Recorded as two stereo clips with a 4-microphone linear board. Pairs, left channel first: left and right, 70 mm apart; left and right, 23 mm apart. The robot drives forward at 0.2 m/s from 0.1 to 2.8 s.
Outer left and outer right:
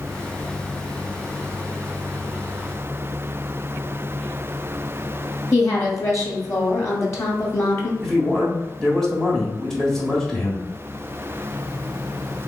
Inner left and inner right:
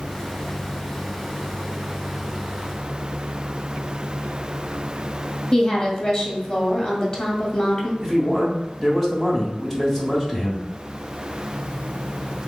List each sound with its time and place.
5.5 s a woman speaking: 45° left (ahead or behind), 1.8 m
8.0 s a man speaking: 5° left (ahead or behind), 1.5 m